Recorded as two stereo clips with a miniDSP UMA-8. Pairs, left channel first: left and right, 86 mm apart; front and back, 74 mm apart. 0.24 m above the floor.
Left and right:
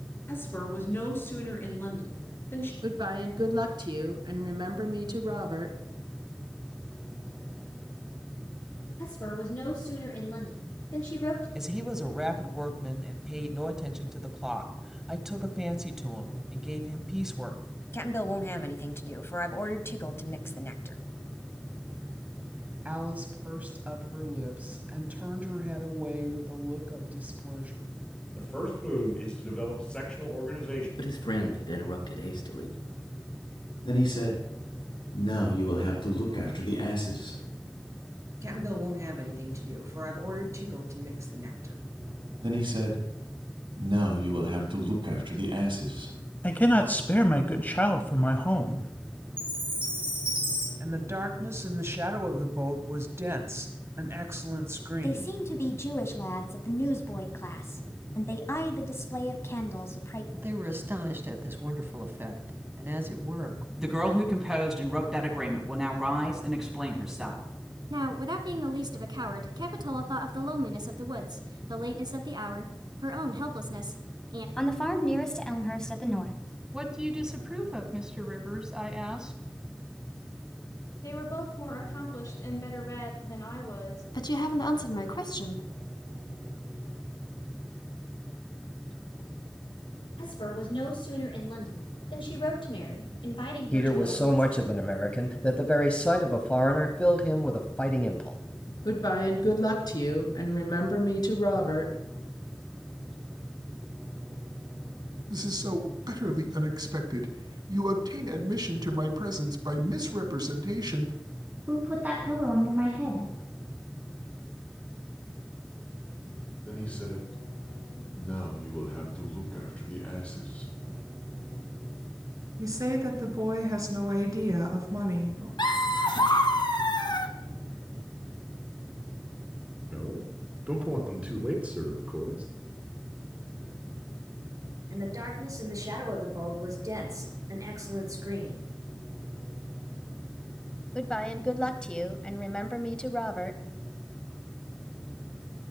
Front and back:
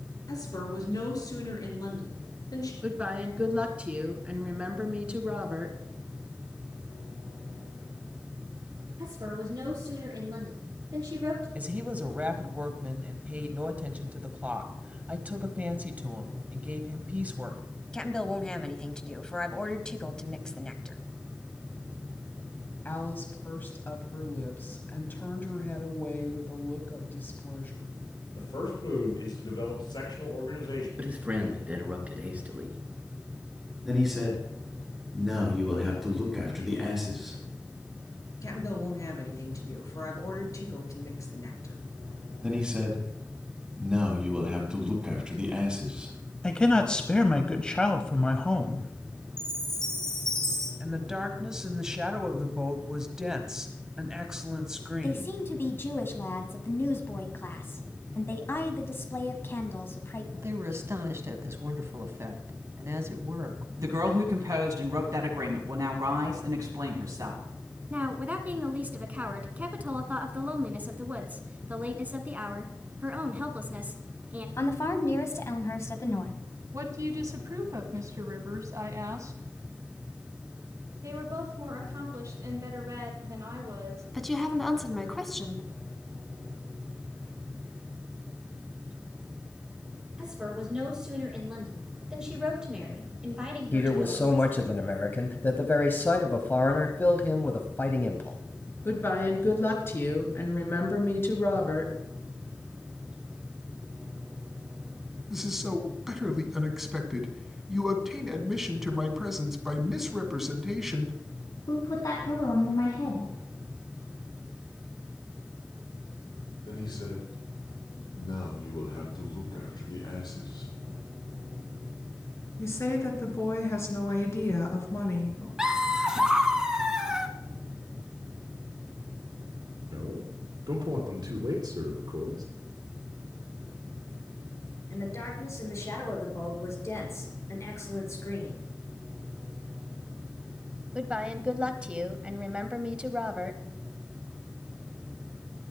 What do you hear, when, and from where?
0.3 s a woman speaking: 30° left, 5 m
2.8 s a woman speaking: 105° right, 2.5 m
9.0 s a woman speaking: 135° left, 5 m
11.6 s a woman speaking: 165° right, 1.5 m
17.9 s a woman speaking: 70° left, 1.2 m
22.9 s a woman speaking: 35° right, 1.4 m
28.4 s a man speaking: 10° left, 7 m
31.0 s a man speaking: 115° left, 3.5 m
33.9 s a man speaking: 95° left, 4.5 m
38.4 s a woman speaking: 40° right, 4.5 m
42.4 s a man speaking: 100° right, 5.5 m
46.4 s a man speaking: 60° left, 1.0 m
49.4 s a chime: 80° right, 4.5 m
50.8 s a woman speaking: 105° right, 1.3 m
55.0 s a woman speaking: 45° left, 1.4 m
60.3 s a woman speaking: 145° right, 2 m
63.8 s a woman speaking: 175° right, 2 m
67.9 s a woman speaking: 115° right, 2.0 m
74.6 s a woman speaking: 10° left, 1.7 m
76.7 s a woman speaking: 170° right, 2 m
81.0 s a woman speaking: 135° left, 6.5 m
84.1 s a woman speaking: 90° left, 1.7 m
90.2 s a woman speaking: 100° left, 7.5 m
93.7 s a man speaking: 30° left, 1.2 m
98.8 s a woman speaking: 55° left, 3.5 m
105.3 s a man speaking: 95° right, 2 m
111.7 s a woman speaking: 25° right, 3 m
116.6 s a man speaking: 15° left, 8 m
122.6 s a woman speaking: 45° right, 3 m
125.6 s laughter: 100° left, 2 m
129.9 s a man speaking: 165° right, 3.5 m
134.9 s a woman speaking: 45° right, 5 m
140.9 s a woman speaking: 145° left, 1.1 m